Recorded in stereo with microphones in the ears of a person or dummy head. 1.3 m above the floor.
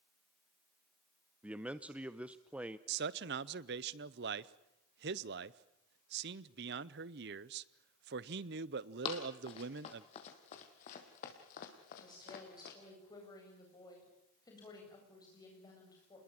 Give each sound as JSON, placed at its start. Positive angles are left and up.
{"t": 1.4, "sound": "a man speaking", "side_deg": -5, "distance_m": 0.7}
{"t": 2.9, "sound": "a man speaking", "side_deg": -55, "distance_m": 0.8}
{"t": 9.1, "sound": "running footsteps", "side_deg": 30, "distance_m": 3.5}
{"t": 12.0, "sound": "a woman speaking", "side_deg": 20, "distance_m": 8.5}